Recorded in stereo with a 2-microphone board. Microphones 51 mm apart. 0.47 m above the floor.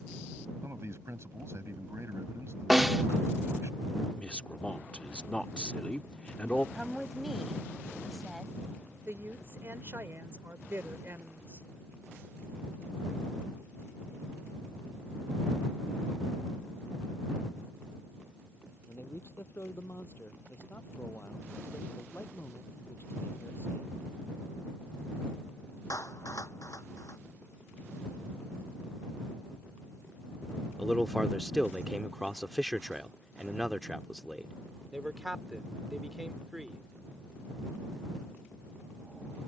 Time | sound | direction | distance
0.6 | a man speaking | 65° right (ahead or behind) | ?
2.7 | a snare drum | centre (ahead or behind) | ?
4.2 | a man speaking | 20° left (ahead or behind) | ?
6.8 | a woman speaking | 10° right (ahead or behind) | ?
9.1 | a woman speaking | 50° right (ahead or behind) | ?
18.9 | a man speaking | 45° left (ahead or behind) | ?
25.9 | a clap | 75° left (ahead or behind) | ?
30.8 | a man speaking | 5° right (ahead or behind) | ?
34.9 | a man speaking | 15° right (ahead or behind) | ?